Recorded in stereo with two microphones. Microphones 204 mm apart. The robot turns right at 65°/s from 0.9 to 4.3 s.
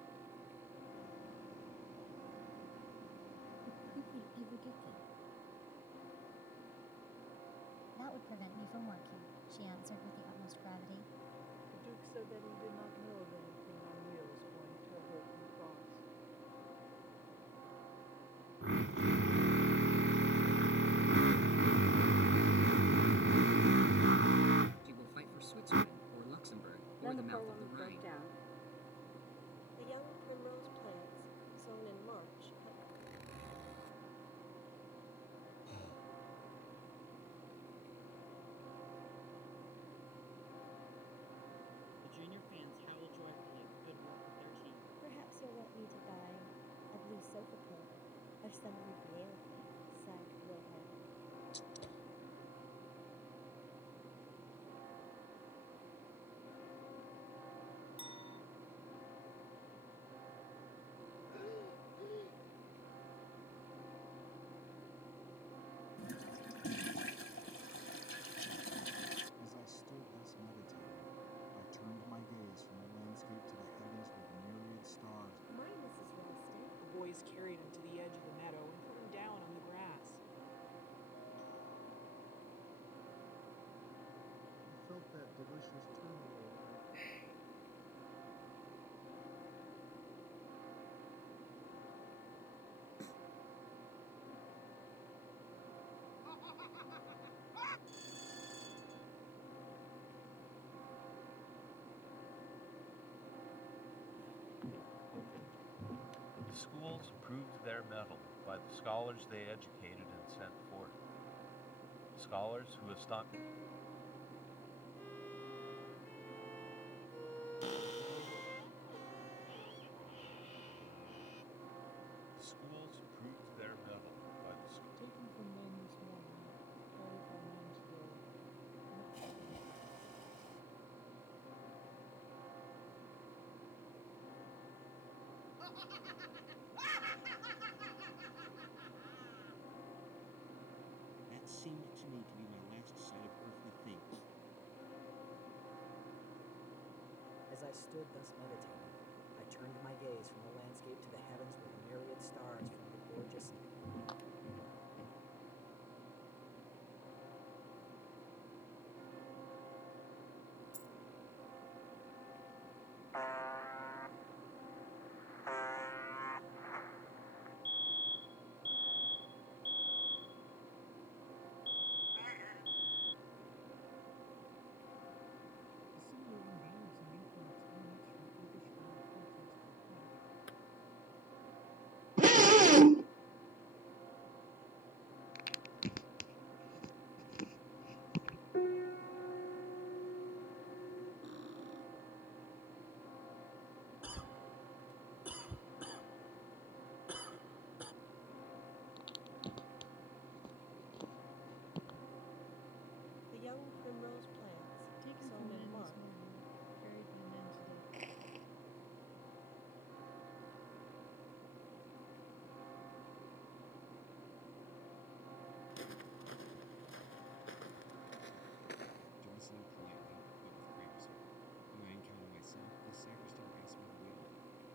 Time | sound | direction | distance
3.7 | a man speaking | 65° right (ahead or behind) | ?
8.0 | a woman speaking | 20° left (ahead or behind) | ?
11.7 | a woman speaking | 10° right (ahead or behind) | ?
18.6 | a drill | 75° right (ahead or behind) | ?
24.9 | a man speaking | 60° right (ahead or behind) | ?
27.0 | a woman speaking | 10° left (ahead or behind) | ?
29.8 | a woman speaking | 30° left (ahead or behind) | ?
32.8 | a zipper | 55° right (ahead or behind) | ?
35.7 | breathing | 50° left (ahead or behind) | ?
42.0 | a woman speaking | 35° right (ahead or behind) | ?
45.0 | a woman speaking | 10° left (ahead or behind) | ?
51.5 | a gunshot | 60° left (ahead or behind) | ?
58.0 | a clink | 30° left (ahead or behind) | ?
61.3 | breathing | 45° left (ahead or behind) | ?
66.0 | a toilet flushing | 75° left (ahead or behind) | ?
69.4 | a man speaking | 15° left (ahead or behind) | ?
75.5 | a woman speaking | 50° left (ahead or behind) | ?
76.8 | a woman speaking | 40° left (ahead or behind) | ?
81.1 | a chime | 65° left (ahead or behind) | ?
84.7 | a man speaking | 20° right (ahead or behind) | ?
86.9 | whispering | 45° left (ahead or behind) | ?
93.0 | a snare drum | 15° left (ahead or behind) | ?
96.2 | laughter | 15° left (ahead or behind) | ?
97.9 | a bell | 85° right | ?
104.2 | footsteps | 10° right (ahead or behind) | ?
106.5 | a man speaking | 5° left (ahead or behind) | ?
113.3 | a guitar | 10° right (ahead or behind) | ?
115.0 | a violin | 10° left (ahead or behind) | ?
117.6 | a cupboard door | 35° left (ahead or behind) | ?
122.4 | a man speaking | 60° right (ahead or behind) | ?
125.0 | a woman speaking | 20° left (ahead or behind) | ?
129.1 | a splash | 40° left (ahead or behind) | ?
135.6 | laughter | 15° right (ahead or behind) | ?
141.3 | a man speaking | 35° right (ahead or behind) | ?
144.1 | a snare drum | 35° left (ahead or behind) | ?
147.5 | a man speaking | 10° left (ahead or behind) | ?
152.6 | footsteps | 45° left (ahead or behind) | ?
154.1 | a clap | 25° left (ahead or behind) | ?
160.7 | a dropped coin | 70° right (ahead or behind) | ?
163.1 | a buzzer | 15° left (ahead or behind) | ?
167.7 | a fire alarm | 40° left (ahead or behind) | ?
172.1 | a cat meowing | 45° right (ahead or behind) | ?
176.0 | a man speaking | 45° right (ahead or behind) | ?
180.5 | hammering | 75° left (ahead or behind) | ?
182.2 | a scream | 40° right (ahead or behind) | ?
185.3 | a crack | 45° left (ahead or behind) | ?
188.5 | a piano | 60° left (ahead or behind) | ?
191.2 | cutlery clinking | 70° right (ahead or behind) | ?
194.0 | a cough | 10° right (ahead or behind) | ?
199.0 | a crack | 20° left (ahead or behind) | ?
203.3 | a woman speaking | 35° left (ahead or behind) | ?
205.0 | a woman speaking | 80° left | ?
207.9 | crushing | 40° right (ahead or behind) | ?
215.7 | footsteps | 85° left | ?
219.2 | a man speaking | 45° left (ahead or behind) | ?